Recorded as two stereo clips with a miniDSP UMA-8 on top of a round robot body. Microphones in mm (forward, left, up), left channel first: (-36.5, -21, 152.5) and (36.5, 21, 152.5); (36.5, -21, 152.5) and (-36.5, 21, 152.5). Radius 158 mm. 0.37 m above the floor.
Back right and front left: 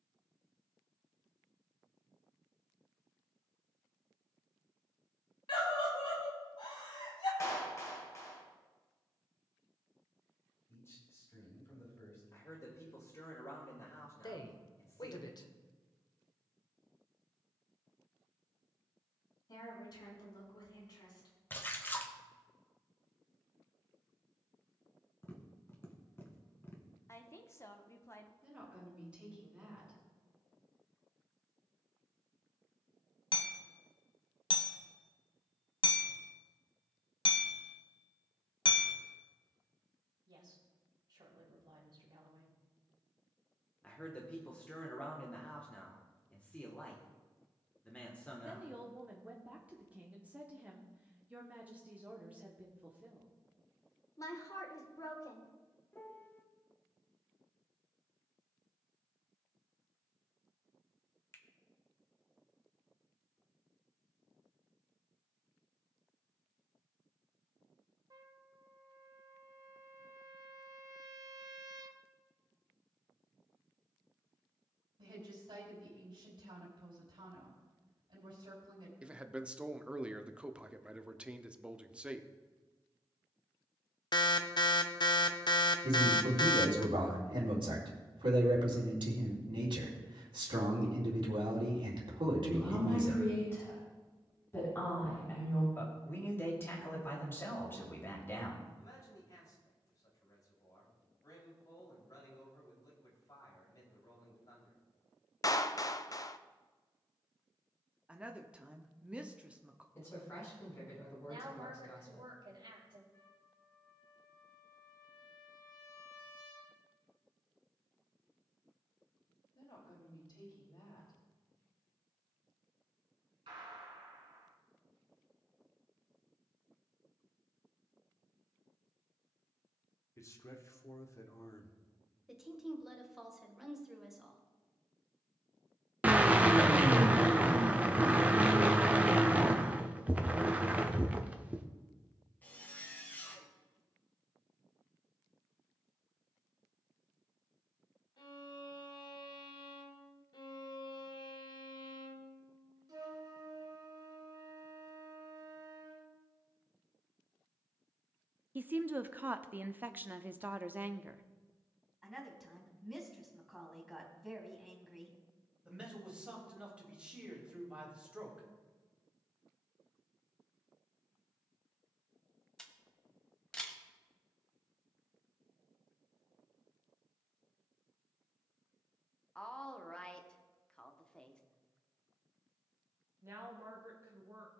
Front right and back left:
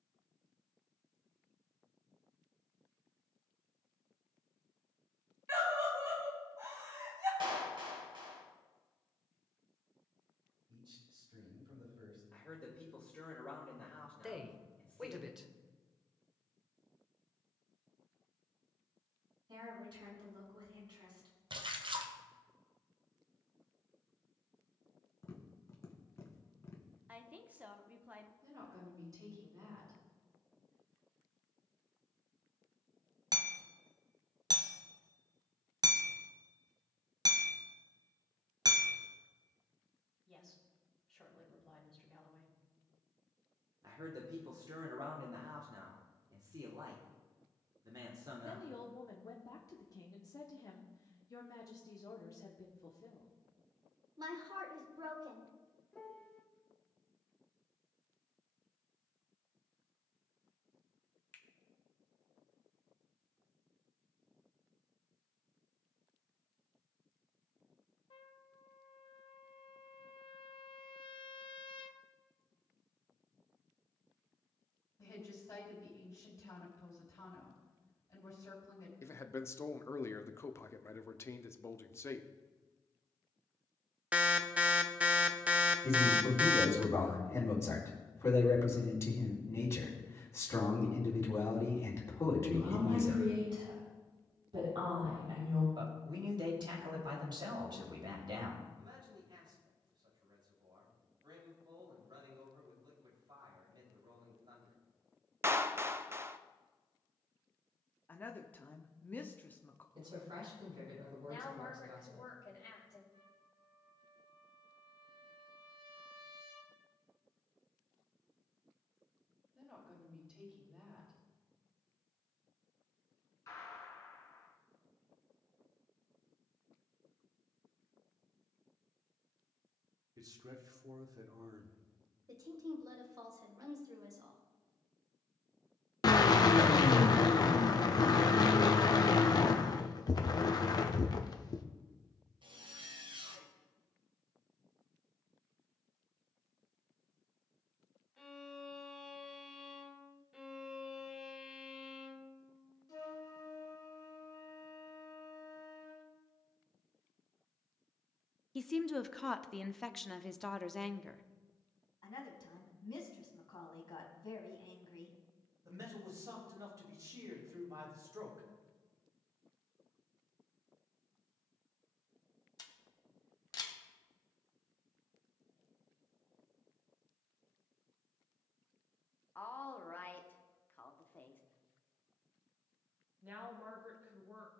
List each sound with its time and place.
5.5 s a scream: 160° right, 5 m
7.4 s a clap: 155° left, 2.5 m
10.7 s a man speaking: 150° left, 4.5 m
12.3 s a man speaking: 105° right, 2.5 m
14.2 s a man speaking: 125° right, 1.6 m
19.5 s a woman speaking: 175° left, 4.5 m
21.5 s a splash: 145° left, 1.1 m
25.2 s tapping: 85° right, 1.7 m
27.1 s a woman speaking: 155° right, 1.4 m
28.4 s a woman speaking: 105° left, 4 m
33.3 s hammering: 170° right, 1.2 m
40.3 s a woman speaking: 55° left, 4 m
43.8 s a man speaking: 140° left, 1.7 m
48.5 s a woman speaking: 35° right, 1.4 m
54.2 s a woman speaking: 170° left, 1.9 m
55.9 s a piano: 100° right, 1.1 m
61.3 s a finger snap: 95° right, 1.4 m
68.1 s a trumpet: 15° right, 0.8 m
75.0 s a woman speaking: 20° left, 4 m
79.0 s a man speaking: 35° right, 1.0 m
84.1 s an alarm: 140° right, 0.9 m
85.8 s a man speaking: 25° left, 4 m
92.4 s a woman speaking: 150° left, 4.5 m
95.8 s a man speaking: 150° left, 3 m
98.8 s a man speaking: 170° left, 3.5 m
105.4 s a clap: 165° right, 0.8 m
108.1 s a woman speaking: 20° right, 1.0 m
110.0 s a man speaking: 150° left, 5.5 m
111.2 s a woman speaking: 20° left, 3.5 m
113.1 s a trumpet: 160° left, 5.5 m
119.5 s a woman speaking: 130° right, 3 m
123.5 s a gunshot: 25° left, 3 m
130.2 s a man speaking: 170° left, 1.4 m
132.3 s a woman speaking: 115° left, 2 m
136.0 s a drill: 40° right, 1.1 m
142.4 s a zipper: 140° left, 1.2 m
148.2 s a violin: 115° right, 1.1 m
150.3 s a violin: 125° right, 1.0 m
152.9 s a flute: straight ahead, 1.7 m
158.6 s a woman speaking: 50° left, 0.8 m
162.0 s a woman speaking: 60° right, 3 m
165.7 s a man speaking: 105° left, 3 m
172.6 s a camera shutter: 70° right, 1.3 m
179.3 s a woman speaking: 80° right, 1.4 m
183.2 s a woman speaking: 85° left, 2.5 m